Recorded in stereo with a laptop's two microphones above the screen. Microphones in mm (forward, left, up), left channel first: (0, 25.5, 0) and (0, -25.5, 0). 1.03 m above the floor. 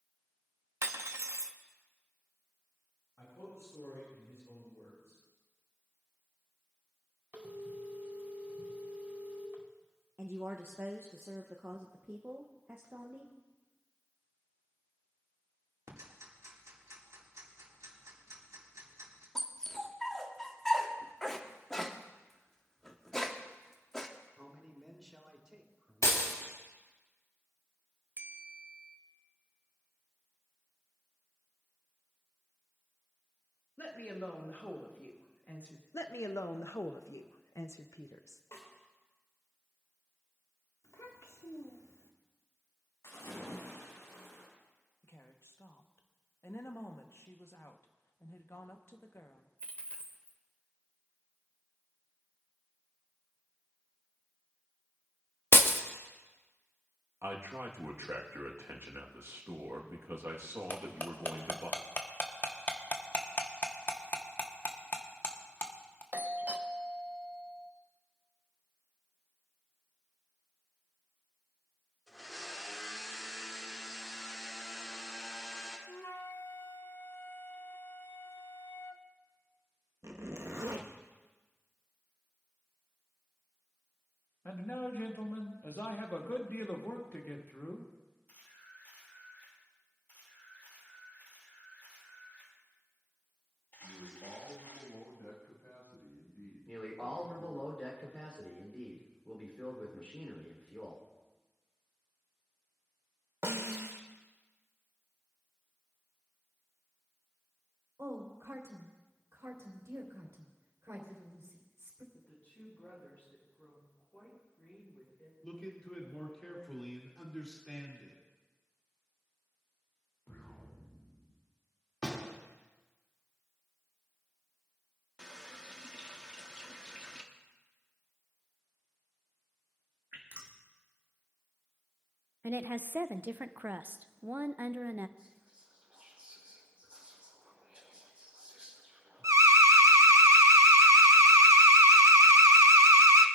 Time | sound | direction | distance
0.8 | cutlery clinking | 55° right (ahead or behind) | 0.6 m
3.2 | a man speaking | 65° left (ahead or behind) | 6 m
7.3 | a phone ringing | 35° right (ahead or behind) | 4.5 m
10.2 | a woman speaking | 40° right (ahead or behind) | 0.7 m
15.9 | ticking | 85° right | 2 m
19.4 | a dog barking | 10° left (ahead or behind) | 0.7 m
24.4 | a man speaking | 15° right (ahead or behind) | 3 m
26.0 | breaking glass | 80° left | 3 m
28.2 | a bell | 30° right (ahead or behind) | 1.0 m
33.8 | a woman speaking | 30° left (ahead or behind) | 1.2 m
35.9 | a woman speaking | 70° left (ahead or behind) | 0.6 m
38.5 | a snare drum | 80° left | 2.5 m
40.8 | a child speaking | 80° left | 1.8 m
43.0 | a splash | 75° left (ahead or behind) | 7 m
45.0 | a woman speaking | 55° left (ahead or behind) | 1.1 m
49.6 | a dropped coin | 30° left (ahead or behind) | 0.9 m
55.5 | breaking glass | 45° left (ahead or behind) | 0.7 m
57.2 | a man speaking | 55° right (ahead or behind) | 1.4 m
60.7 | cutlery clinking | 35° left (ahead or behind) | 1.2 m
66.1 | a doorbell | 35° right (ahead or behind) | 0.7 m
72.1 | a blender | 10° left (ahead or behind) | 3.5 m
75.9 | a flute | 45° left (ahead or behind) | 0.8 m
80.0 | a zipper | 70° right (ahead or behind) | 1.3 m
84.5 | a man speaking | 35° left (ahead or behind) | 1.1 m
88.3 | a camera shutter | 35° left (ahead or behind) | 6.5 m
93.8 | a man speaking | 35° left (ahead or behind) | 5.5 m
96.7 | a man speaking | 25° left (ahead or behind) | 3.5 m
103.4 | a snare drum | 55° right (ahead or behind) | 1.1 m
108.0 | a woman speaking | 70° right (ahead or behind) | 3.5 m
112.1 | a woman speaking | 35° left (ahead or behind) | 5 m
115.4 | a man speaking | 15° left (ahead or behind) | 2.5 m
120.3 | an explosion | 40° left (ahead or behind) | 3 m
122.0 | a door slam | 15° left (ahead or behind) | 2.5 m
125.2 | a running tap | 20° right (ahead or behind) | 1.1 m
130.1 | dripping | 40° right (ahead or behind) | 1.8 m
132.4 | a woman speaking | 40° right (ahead or behind) | 0.5 m
135.2 | whispering | 20° right (ahead or behind) | 4.5 m
139.2 | an alarm | 80° right | 0.6 m